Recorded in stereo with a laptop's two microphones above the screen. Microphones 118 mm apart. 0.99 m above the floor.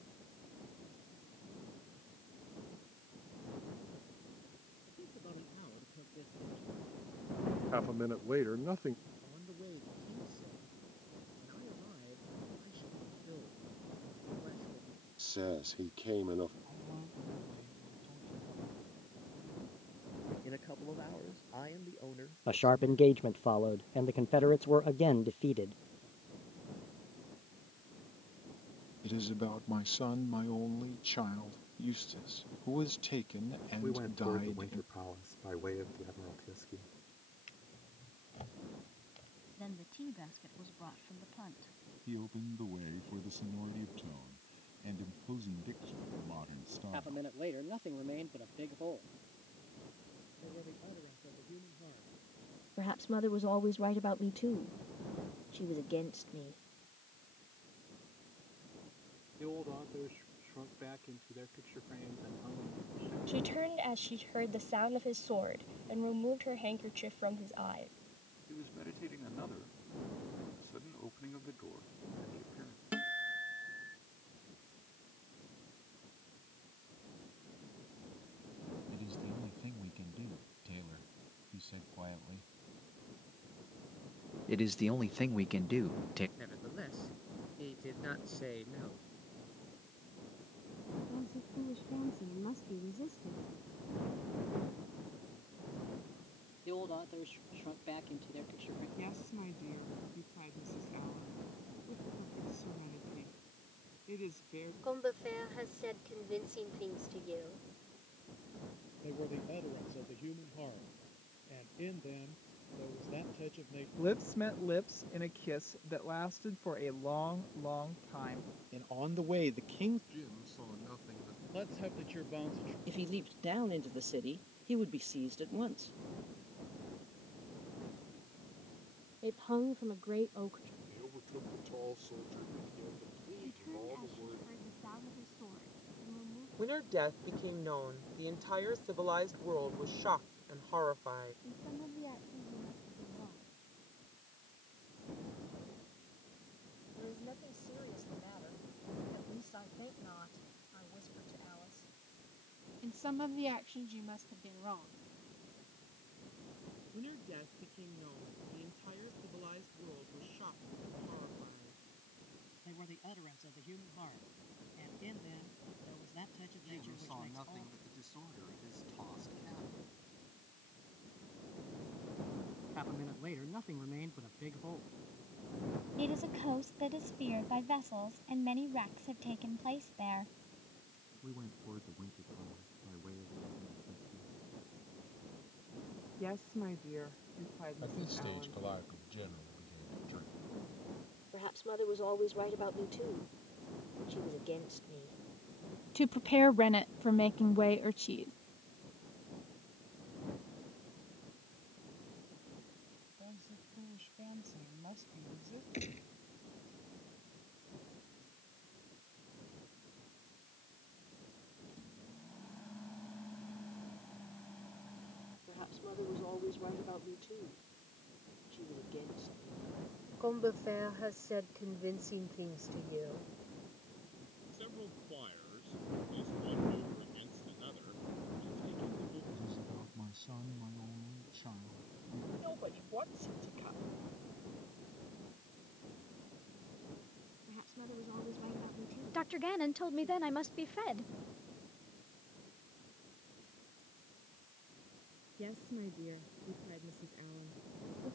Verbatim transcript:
It takes about an hour to cook this dish. Half a minute later, nothing. On the way, King said, when I arrive, I shall be filled with rest. Says he came in a... In a couple of hours, I am the owner. A sharp engagement followed, and the Confederates were again defeated. It is about my son, my only child, Eustace, who was taken and we went died. We went toward the Winter Palace by way of the Admiralty. Then the tea basket was brought from the punt. He opened the way for the sonority of tone and imposing diction of modern style. Half a minute later, nothing remained but a big hole. They were the utterance of the human heart. Perhaps Mother was always right about me, too. She was against me. The old authors shrunk back into their picture frames and hung them. She turned as she heard the sound of his sword and removed her handkerchief from his eyes. He was meditating another, the sudden opening of the door and the appearance. It is the only thing we can do, Taylor, he said quietly. It is the only thing we can do, Taylor. Nevertheless, he did not say no. It was a foolish fancy and must be resisted. The old authors shrunk back into their picture frame. Yes, my dear, replied Missus Allen, with perfect serenity. It is very... Combeferre has said convincing things to you. They were the utterance of the human heart, and in them there was that touch of nature. Lips met lips in a kiss that lasted for a long, long time. And on the way, the king... Jim saw nothing but... Let's hope that your bones... If he leaped down into the city, he would be seized at once. It hung from a great oak tree. He overtook the tall soldier and began to plead with all the words. Heard the sound of his sword and removed... When her death became known, the entire civilized world was shocked and horrified. And some of the actions must have been wrong. There is nothing serious the matter. At least I think not, I whispered to Alice. In some of the actions you must have been wrong. When her death became known, the entire civilized world was shocked and horrified. They were the utterance of the human heart, and in them there was that touch of nature which saw makes nothing all... but the disorder of his tossed cap. Half a minute later, nothing remained but a big hole. It is a coast that is feared by vessels, and many wrecks have taken place there. We went toward the Winter Palace by way of the Admiralty. Yes, my dear, replied Missus Allen. At this stage, Calliope generally began to turn. Perhaps Mother was always right about me, too. She was against me. To prepare rennet for making whey or cheese. That's a foolish fancy and must be resisted. Perhaps Mother was always right about me, too. She was against me. Combeferre has said convincing things to you. Several choirs, this one over against another, have taken the book. It is about my son, my only child. Nobody wants him to come. Perhaps Mother was always right about me, too. Doctor Gannon told me then I must be fed. Yes, my dear, replied Missus Allen, with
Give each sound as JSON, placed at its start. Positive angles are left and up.
{"t": 4.9, "sound": "a man speaking", "side_deg": 80}
{"t": 7.7, "sound": "a man speaking", "side_deg": -25}
{"t": 9.1, "sound": "a man speaking", "side_deg": -40}
{"t": 15.2, "sound": "a man speaking", "side_deg": -50}
{"t": 16.6, "sound": "a man speaking", "side_deg": -60}
{"t": 20.4, "sound": "a man speaking", "side_deg": 30}
{"t": 22.5, "sound": "a man speaking", "side_deg": 65}
{"t": 29.0, "sound": "a man speaking", "side_deg": 50}
{"t": 33.8, "sound": "a man speaking", "side_deg": 25}
{"t": 37.5, "sound": "a drawer", "side_deg": 80}
{"t": 39.6, "sound": "a woman speaking", "side_deg": 15}
{"t": 42.1, "sound": "a man speaking", "side_deg": -80}
{"t": 46.9, "sound": "a man speaking", "side_deg": -70}
{"t": 50.4, "sound": "a man speaking", "side_deg": 75}
{"t": 52.8, "sound": "a woman speaking", "side_deg": 65}
{"t": 59.4, "sound": "a man speaking", "side_deg": -20}
{"t": 63.3, "sound": "a woman speaking", "side_deg": -85}
{"t": 68.5, "sound": "a man speaking", "side_deg": 20}
{"t": 72.9, "sound": "a guitar", "side_deg": -15}
{"t": 78.9, "sound": "a man speaking", "side_deg": -55}
{"t": 84.5, "sound": "a man speaking", "side_deg": 0}
{"t": 86.4, "sound": "a man speaking", "side_deg": 5}
{"t": 91.0, "sound": "a woman speaking", "side_deg": 60}
{"t": 96.7, "sound": "a man speaking", "side_deg": 70}
{"t": 99.0, "sound": "a woman speaking", "side_deg": 85}
{"t": 104.8, "sound": "a woman speaking", "side_deg": -10}
{"t": 109.0, "sound": "a man speaking", "side_deg": 80}
{"t": 114.0, "sound": "a woman speaking", "side_deg": 20}
{"t": 118.7, "sound": "a man speaking", "side_deg": -70}
{"t": 120.1, "sound": "a man speaking", "side_deg": 0}
{"t": 121.5, "sound": "a woman speaking", "side_deg": -5}
{"t": 122.9, "sound": "a woman speaking", "side_deg": -65}
{"t": 129.2, "sound": "a woman speaking", "side_deg": -50}
{"t": 130.8, "sound": "a man speaking", "side_deg": -80}
{"t": 133.4, "sound": "a woman speaking", "side_deg": 0}
{"t": 136.6, "sound": "a woman speaking", "side_deg": -40}
{"t": 141.4, "sound": "a woman speaking", "side_deg": 30}
{"t": 147.0, "sound": "a woman speaking", "side_deg": 35}
{"t": 152.8, "sound": "a woman speaking", "side_deg": -60}
{"t": 156.9, "sound": "a woman speaking", "side_deg": -80}
{"t": 162.7, "sound": "a man speaking", "side_deg": 85}
{"t": 166.7, "sound": "a man speaking", "side_deg": 0}
{"t": 172.8, "sound": "a man speaking", "side_deg": -10}
{"t": 176.0, "sound": "a woman speaking", "side_deg": -80}
{"t": 181.2, "sound": "a man speaking", "side_deg": -20}
{"t": 186.2, "sound": "a woman speaking", "side_deg": 15}
{"t": 187.8, "sound": "a man speaking", "side_deg": 55}
{"t": 191.3, "sound": "a woman speaking", "side_deg": 65}
{"t": 195.9, "sound": "a woman speaking", "side_deg": 60}
{"t": 203.1, "sound": "a woman speaking", "side_deg": -80}
{"t": 205.7, "sound": "a gunshot", "side_deg": 80}
{"t": 211.7, "sound": "a microwave", "side_deg": 10}
{"t": 215.5, "sound": "a woman speaking", "side_deg": 60}
{"t": 220.2, "sound": "a woman speaking", "side_deg": -25}
{"t": 224.5, "sound": "a man speaking", "side_deg": -60}
{"t": 229.3, "sound": "a man speaking", "side_deg": -45}
{"t": 232.3, "sound": "a woman speaking", "side_deg": -65}
{"t": 237.5, "sound": "a woman speaking", "side_deg": -85}
{"t": 239.1, "sound": "a woman speaking", "side_deg": 10}
{"t": 245.4, "sound": "a woman speaking", "side_deg": -75}